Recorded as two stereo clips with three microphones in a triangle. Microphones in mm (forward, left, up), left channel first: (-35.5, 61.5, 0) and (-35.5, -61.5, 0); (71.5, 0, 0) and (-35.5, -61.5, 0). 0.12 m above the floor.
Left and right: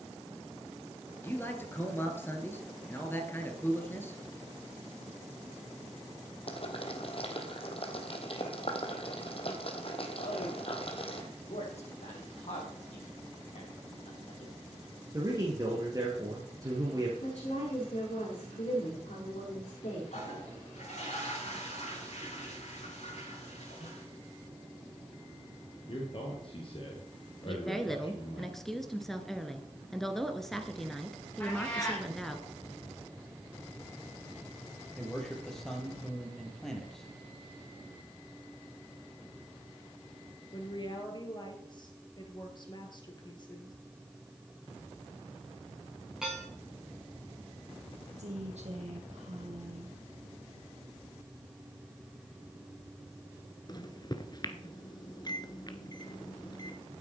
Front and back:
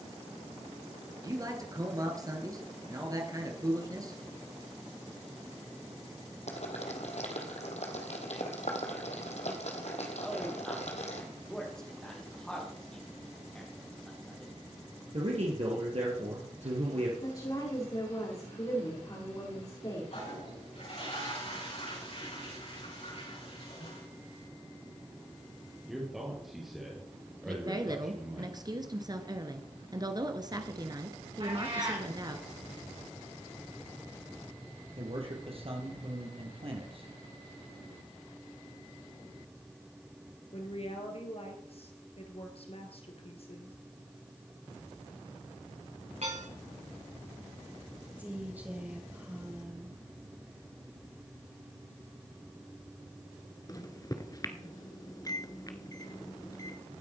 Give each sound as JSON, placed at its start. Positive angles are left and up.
{"t": 1.2, "sound": "a man speaking", "azimuth_deg": 160, "distance_m": 2.5}
{"t": 6.5, "sound": "boiling", "azimuth_deg": 55, "distance_m": 2.0}
{"t": 10.2, "sound": "a man speaking", "azimuth_deg": 115, "distance_m": 4.0}
{"t": 15.1, "sound": "a man speaking", "azimuth_deg": -145, "distance_m": 2.5}
{"t": 17.2, "sound": "a woman speaking", "azimuth_deg": 85, "distance_m": 7.0}
{"t": 20.1, "sound": "a toilet flushing", "azimuth_deg": 65, "distance_m": 8.0}
{"t": 25.9, "sound": "a man speaking", "azimuth_deg": 125, "distance_m": 2.5}
{"t": 27.5, "sound": "a woman speaking", "azimuth_deg": 175, "distance_m": 1.4}
{"t": 31.4, "sound": "a cat meowing", "azimuth_deg": 165, "distance_m": 4.0}
{"t": 35.0, "sound": "a man speaking", "azimuth_deg": 175, "distance_m": 3.5}
{"t": 40.5, "sound": "a woman speaking", "azimuth_deg": 45, "distance_m": 2.5}
{"t": 46.2, "sound": "dishes clattering", "azimuth_deg": -175, "distance_m": 8.0}
{"t": 48.2, "sound": "a woman speaking", "azimuth_deg": -75, "distance_m": 3.5}
{"t": 53.7, "sound": "a microwave", "azimuth_deg": 65, "distance_m": 1.1}